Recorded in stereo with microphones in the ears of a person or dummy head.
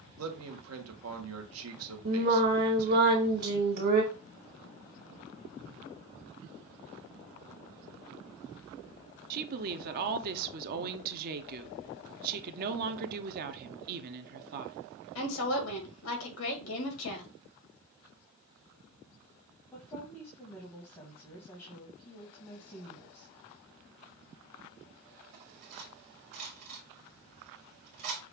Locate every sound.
0.2 s a man speaking: 85° right, 1.2 m
2.0 s singing: 45° right (ahead or behind), 1.8 m
9.3 s a woman speaking: 60° right (ahead or behind), 0.7 m
15.2 s a woman speaking: 85° left, 1.8 m
19.7 s a woman speaking: 30° left (ahead or behind), 1.6 m
25.3 s cutlery clinking: 50° right (ahead or behind), 1.7 m